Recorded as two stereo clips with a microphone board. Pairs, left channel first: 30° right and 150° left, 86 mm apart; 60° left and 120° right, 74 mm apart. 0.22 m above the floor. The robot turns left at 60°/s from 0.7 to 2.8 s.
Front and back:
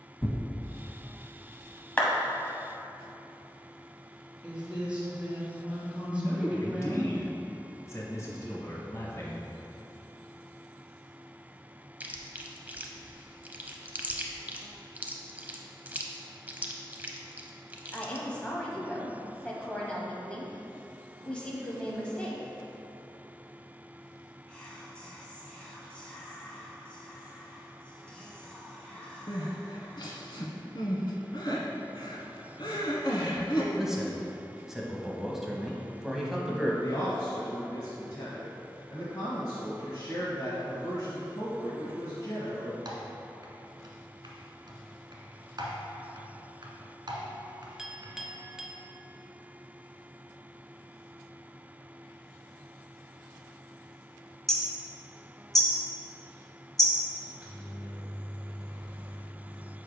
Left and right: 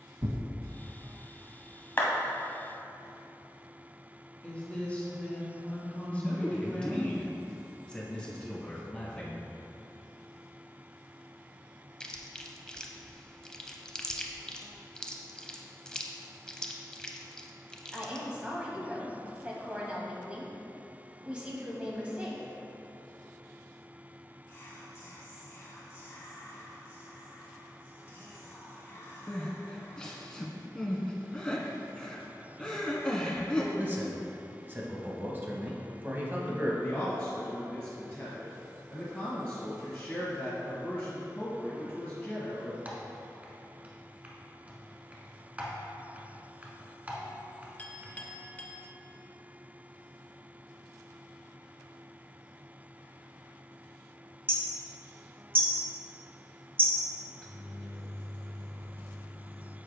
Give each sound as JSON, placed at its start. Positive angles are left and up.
{"t": 0.2, "sound": "tearing paper", "azimuth_deg": -110, "distance_m": 0.6}
{"t": 2.0, "sound": "a clap", "azimuth_deg": 25, "distance_m": 1.0}
{"t": 4.4, "sound": "a woman speaking", "azimuth_deg": 100, "distance_m": 1.3}
{"t": 6.1, "sound": "a man speaking", "azimuth_deg": -5, "distance_m": 1.3}
{"t": 12.0, "sound": "chewing", "azimuth_deg": 125, "distance_m": 0.5}
{"t": 17.9, "sound": "a woman speaking", "azimuth_deg": -85, "distance_m": 1.0}
{"t": 24.5, "sound": "whispering", "azimuth_deg": 40, "distance_m": 1.1}
{"t": 29.3, "sound": "crying", "azimuth_deg": -15, "distance_m": 0.9}
{"t": 33.7, "sound": "a man speaking", "azimuth_deg": -130, "distance_m": 1.0}
{"t": 36.8, "sound": "a man speaking", "azimuth_deg": 0, "distance_m": 1.4}
{"t": 42.9, "sound": "typing on a keyboard", "azimuth_deg": 175, "distance_m": 1.1}
{"t": 47.8, "sound": "a clink", "azimuth_deg": 75, "distance_m": 0.6}
{"t": 54.5, "sound": "hammering", "azimuth_deg": -115, "distance_m": 0.7}
{"t": 57.2, "sound": "a microwave", "azimuth_deg": 115, "distance_m": 1.1}